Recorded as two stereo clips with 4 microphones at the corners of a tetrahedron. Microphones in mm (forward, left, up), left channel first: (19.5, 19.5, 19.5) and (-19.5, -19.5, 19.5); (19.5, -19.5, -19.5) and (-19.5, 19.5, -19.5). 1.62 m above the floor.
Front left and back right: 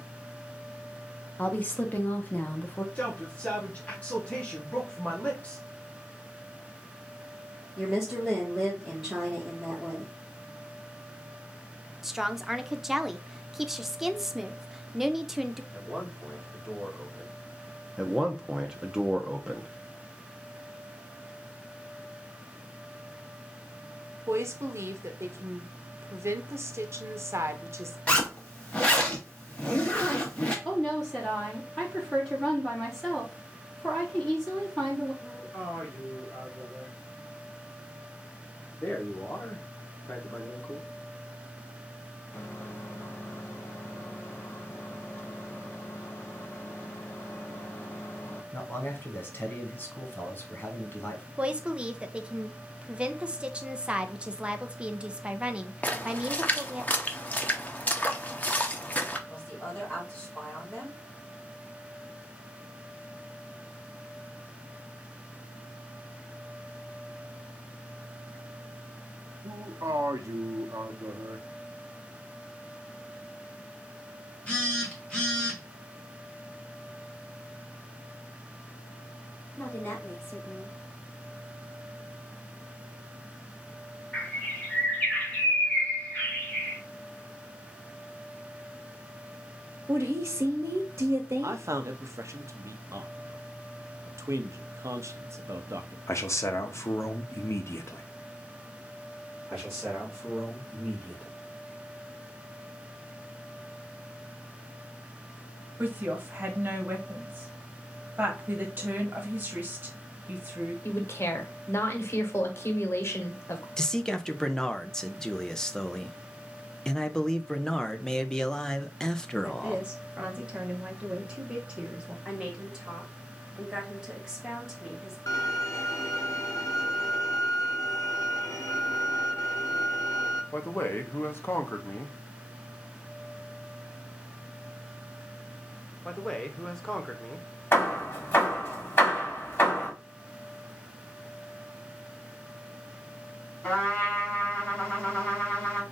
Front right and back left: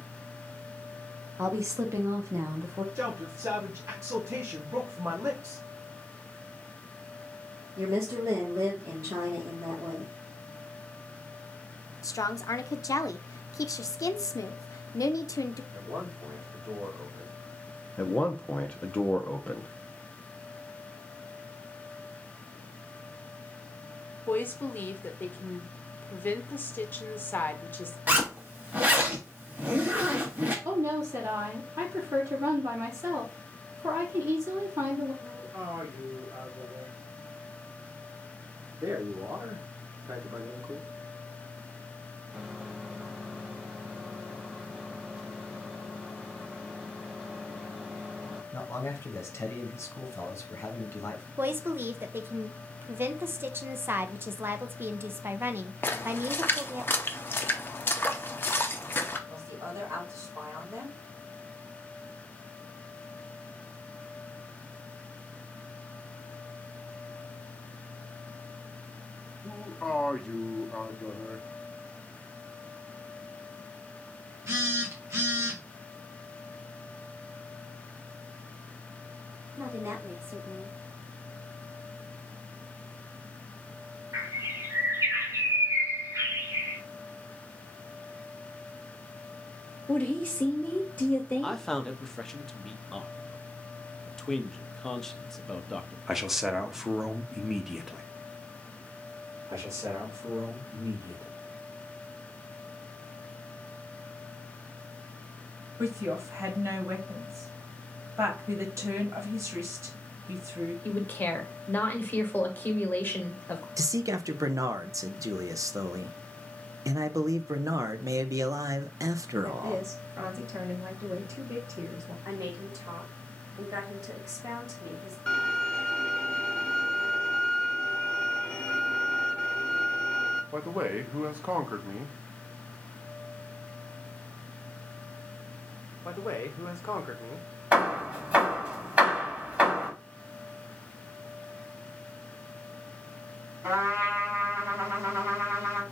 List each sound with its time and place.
1.4 s a woman speaking: 105° left, 0.9 m
3.0 s a man speaking: 110° left, 1.2 m
7.8 s a woman speaking: 145° left, 1.6 m
12.0 s a woman speaking: 50° right, 0.5 m
15.7 s a man speaking: 140° left, 1.8 m
18.0 s a man speaking: 75° right, 0.5 m
24.3 s a woman speaking: 100° right, 0.7 m
28.1 s a zipper: 95° left, 1.1 m
30.6 s a woman speaking: 130° left, 2.5 m
35.2 s a man speaking: 105° left, 2.5 m
38.8 s a man speaking: 100° left, 1.2 m
42.3 s a microwave: 65° left, 0.8 m
48.5 s a man speaking: 5° right, 1.2 m
51.4 s a woman speaking: 165° left, 0.6 m
55.8 s a splash: 5° right, 0.6 m
59.3 s a woman speaking: 110° left, 2.5 m
69.4 s a man speaking: 125° right, 0.8 m
74.5 s a phone buzzing: 115° left, 1.9 m
79.6 s a woman speaking: 95° left, 1.4 m
84.1 s a bird: 115° left, 2 m
89.9 s a woman speaking: 115° right, 1.0 m
91.4 s a man speaking: 125° right, 0.6 m
96.1 s a man speaking: 55° left, 0.7 m
99.5 s a man speaking: 130° left, 1.8 m
105.8 s a woman speaking: 170° left, 1.5 m
110.8 s a woman speaking: 10° left, 1.0 m
113.8 s a man speaking: 125° left, 0.5 m
119.4 s a woman speaking: 155° left, 1.1 m
122.2 s a woman speaking: 145° left, 2.5 m
125.3 s a violin: 30° left, 0.7 m
130.5 s a man speaking: 85° left, 0.7 m
136.1 s a man speaking: 30° right, 0.7 m
137.7 s hammering: 80° left, 1.6 m
143.6 s a trumpet: 105° left, 2.5 m